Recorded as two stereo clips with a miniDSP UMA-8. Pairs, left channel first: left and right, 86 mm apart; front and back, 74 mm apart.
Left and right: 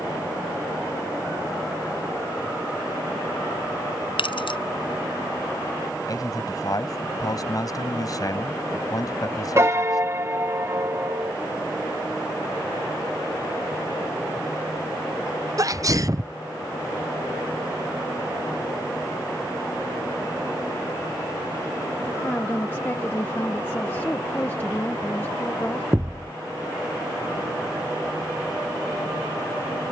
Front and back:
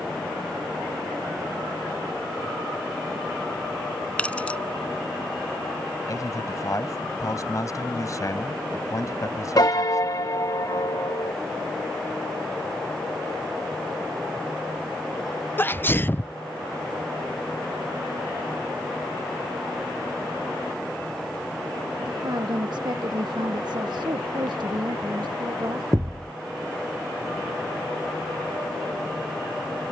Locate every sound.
4.2 s keys jangling: 75° left
6.1 s a man speaking: 45° left
9.6 s a piano: 30° right
15.6 s a sneeze: 55° right
22.1 s a woman speaking: 160° left
25.9 s a thud: 145° right